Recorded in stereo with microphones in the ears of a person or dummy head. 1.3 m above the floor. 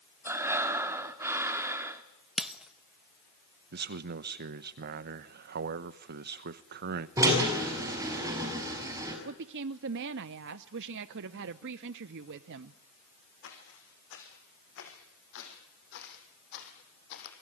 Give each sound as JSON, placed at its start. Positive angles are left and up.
{"t": 0.2, "sound": "breathing", "side_deg": -20, "distance_m": 1.6}
{"t": 2.4, "sound": "breaking glass", "side_deg": -5, "distance_m": 0.8}
{"t": 3.7, "sound": "a man speaking", "side_deg": -60, "distance_m": 0.9}
{"t": 7.2, "sound": "a drill", "side_deg": -15, "distance_m": 7.0}
{"t": 9.2, "sound": "a woman speaking", "side_deg": -65, "distance_m": 0.7}
{"t": 13.4, "sound": "footsteps", "side_deg": 75, "distance_m": 5.5}